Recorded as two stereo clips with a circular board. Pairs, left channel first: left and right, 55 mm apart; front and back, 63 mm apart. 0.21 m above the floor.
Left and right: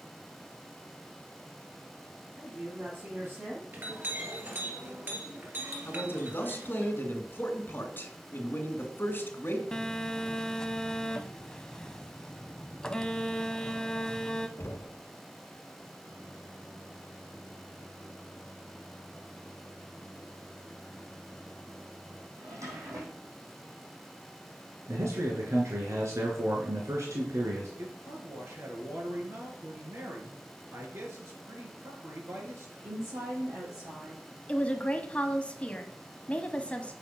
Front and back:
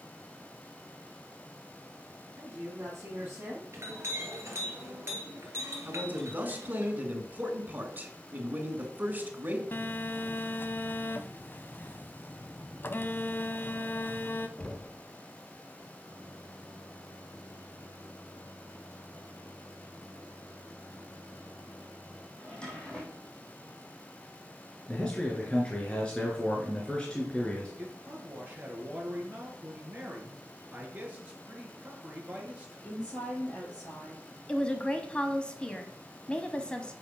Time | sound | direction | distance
2.4 | a man speaking | 135° right | 4.5 m
3.7 | a clink | 135° right | 3 m
5.8 | a man speaking | 130° left | 2.5 m
9.7 | a phone buzzing | 20° left | 0.7 m
14.6 | knocking | 70° left | 1.4 m
16.1 | a microwave | 25° right | 4.5 m
22.4 | a drawer | 75° right | 4 m
24.9 | a man speaking | 70° right | 2.5 m
27.8 | a man speaking | 120° right | 3.5 m
32.8 | a woman speaking | 70° right | 6 m
34.5 | a woman speaking | 55° left | 1.5 m